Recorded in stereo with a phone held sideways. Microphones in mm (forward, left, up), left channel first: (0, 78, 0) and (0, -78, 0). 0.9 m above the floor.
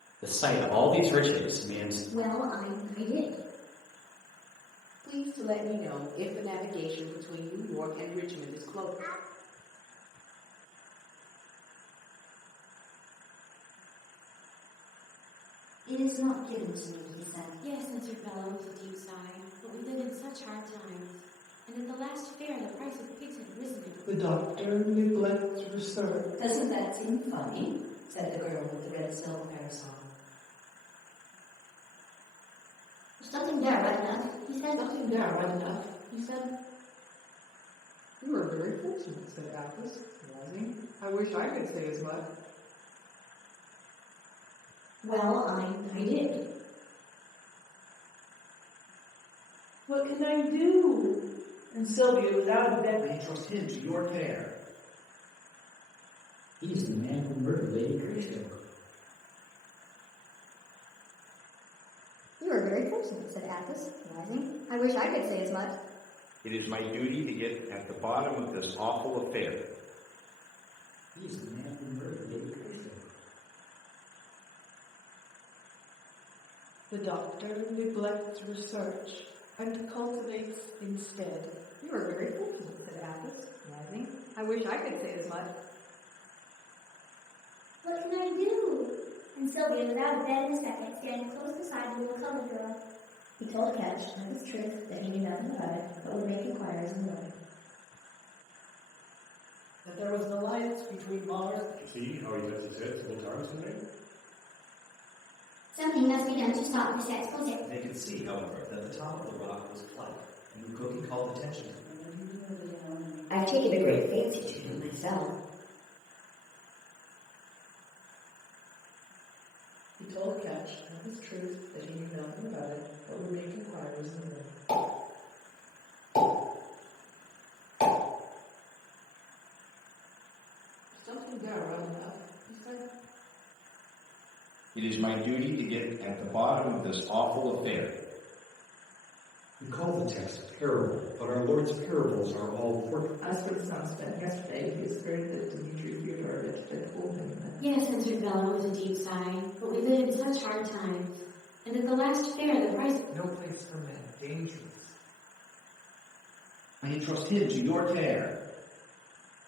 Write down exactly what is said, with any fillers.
The sight of all these riches means... Well, I, I did. Please to let me know if the navigation between New York and Richmond is closed. It is not given to me, he said. Yes, Mister Fellow, with a deep sigh, but we live in such hard times. And at the last fair, the price of pigs had risen. The doctor neglects research. Doesn't that seem funny? Said the girl with the red silk parasol. There's nothing there right enough. He said nothing there right enough. He said, "You were very fortunate," said Atlas, rising. "I wish I could say as much." Well, I, I did. What can I do? And Sylvia was out of bed. I trust him to your care. He's the man who murdered Lady Christopher. You are very fortunate, said Atlas, rising. I wish I could say as much. It is my duty to get at the bottom of this awful affair. He's the man who murdered Lady Christopher. The doctor neglects research and cultivates instead. You are very fortunate, said Atlas, rising. I wish I could say as much. What can I do? And Sylvia was out of bed in a second, standing close beside the little colored girl. He told Ketch, of his truth, that he knew nothing about it, but would make inquiries in the morning. That there was an alliance between Mars. You see how he does his sensible terms today? Something must be done to stop this expose. They could see, however, that the top of the rock was flat, and the cookie called attention to it. I've taken a great fancy to it myself. He told Ketch, of his truth, that he knew nothing about it, but would make inquiries in the morning. Something there right enough, he said. It is my duty to get at the bottom of this awful affair. We call the text a parable, but our Lord's parables are all portraits. As for the son spent yesterday, he is very good to Dimitri Fyodorich that told him that. Yes, answered Bella with a deep sigh, but we live in such hard times. And at the last fair, the price... No place for men, dangerous. I entrust him to your care.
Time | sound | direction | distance
0.2 | a man speaking | 35° left (ahead or behind) | 0.8 m
2.1 | a woman speaking | 60° left (ahead or behind) | 1.4 m
5.0 | a woman speaking | 30° right (ahead or behind) | 0.7 m
9.0 | a child speaking | 5° left (ahead or behind) | 0.6 m
15.9 | a woman speaking | 60° left (ahead or behind) | 1.9 m
17.6 | a woman speaking | centre (ahead or behind) | 1.0 m
24.1 | a woman speaking | centre (ahead or behind) | 1.7 m
26.4 | a woman speaking | 60° left (ahead or behind) | 1.6 m
33.2 | a woman speaking | 40° left (ahead or behind) | 1.3 m
34.6 | a woman speaking | 65° right (ahead or behind) | 0.7 m
38.2 | a woman speaking | 25° right (ahead or behind) | 0.8 m
45.0 | a woman speaking | 45° left (ahead or behind) | 1.3 m
49.9 | a woman speaking | 60° left (ahead or behind) | 1.4 m
53.0 | a man speaking | 10° right (ahead or behind) | 1.2 m
56.6 | a man speaking | 50° left (ahead or behind) | 1.2 m
62.4 | a woman speaking | 25° right (ahead or behind) | 0.5 m
66.4 | a man speaking | 10° right (ahead or behind) | 0.5 m
71.2 | a man speaking | 15° left (ahead or behind) | 1.1 m
76.9 | a woman speaking | 35° left (ahead or behind) | 0.7 m
81.8 | a woman speaking | 10° right (ahead or behind) | 0.7 m
87.8 | a woman speaking | 55° right (ahead or behind) | 0.9 m
93.4 | a woman speaking | 55° left (ahead or behind) | 0.6 m
99.8 | a man speaking | 40° left (ahead or behind) | 1.2 m
101.7 | a man speaking | 60° right (ahead or behind) | 0.5 m
105.7 | a woman speaking | 60° left (ahead or behind) | 1.9 m
107.6 | a man speaking | centre (ahead or behind) | 1.0 m
111.8 | a woman speaking | 65° left (ahead or behind) | 1.4 m
113.3 | a woman speaking | 55° left (ahead or behind) | 1.0 m
120.0 | a woman speaking | 75° right (ahead or behind) | 1.1 m
124.7 | a pop | 65° left (ahead or behind) | 1.6 m
130.9 | a woman speaking | 65° right (ahead or behind) | 0.9 m
134.8 | a man speaking | 35° right (ahead or behind) | 0.7 m
139.6 | a man speaking | 45° left (ahead or behind) | 1.4 m
143.2 | a woman speaking | 50° right (ahead or behind) | 1.0 m
147.6 | a woman speaking | 25° left (ahead or behind) | 1.6 m
153.1 | a woman speaking | 15° left (ahead or behind) | 1.5 m
156.8 | a man speaking | 45° right (ahead or behind) | 0.6 m